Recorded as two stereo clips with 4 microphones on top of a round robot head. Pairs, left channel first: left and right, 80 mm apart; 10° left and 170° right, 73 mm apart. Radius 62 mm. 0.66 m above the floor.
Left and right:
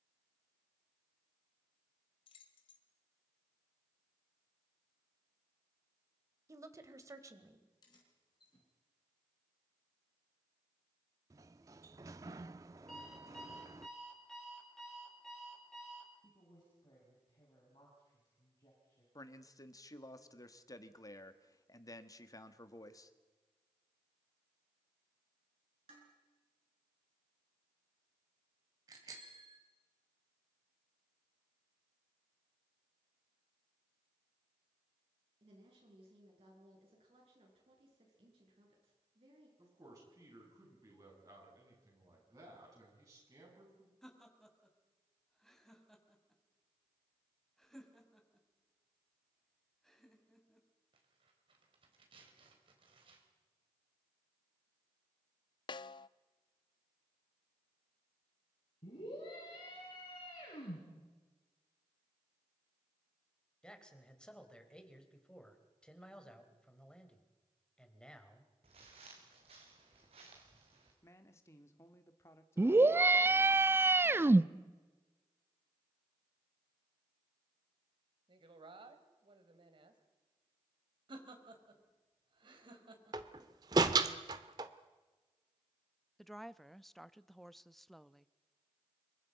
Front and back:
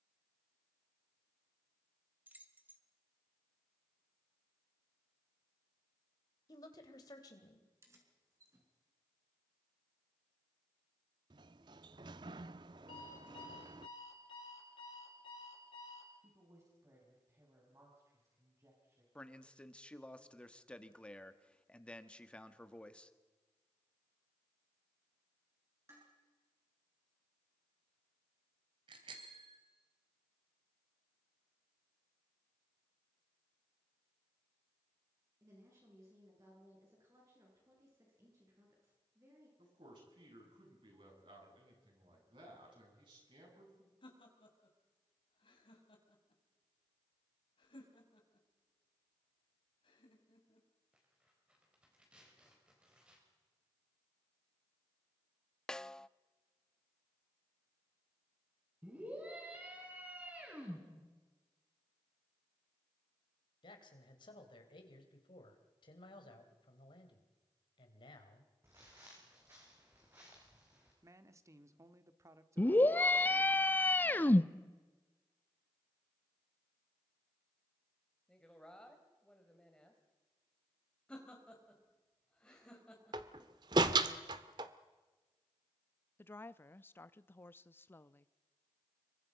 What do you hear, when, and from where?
2.3 s keys jangling: 120° left, 2 m
6.5 s a woman speaking: 40° right, 3 m
7.8 s keys jangling: 140° left, 5 m
11.3 s a sliding door: 145° right, 0.5 m
12.9 s an alarm clock: 5° left, 6.5 m
16.2 s a woman speaking: 140° left, 6.5 m
19.1 s a man speaking: 80° left, 1.6 m
25.9 s dishes clattering: 110° right, 6.5 m
28.9 s a bicycle bell: 145° right, 2.5 m
35.4 s a woman speaking: 110° right, 9 m
39.6 s a man speaking: 145° right, 8.5 m
44.0 s laughter: 5° left, 4.5 m
50.9 s tearing paper: 90° right, 4 m
55.7 s a snare drum: 90° left, 0.6 m
58.8 s a scream: 120° left, 8 m
63.6 s a man speaking: 10° left, 3.5 m
68.6 s footsteps: 105° right, 4 m; by 70.9 s 100° right, 5.5 m
71.0 s a man speaking: 145° left, 1.7 m
72.6 s a scream: 45° right, 0.8 m
78.3 s a woman speaking: 75° right, 3 m
81.1 s laughter: 70° right, 4 m
83.1 s a door slam: 135° right, 1.1 m
86.2 s a woman speaking: 5° left, 0.6 m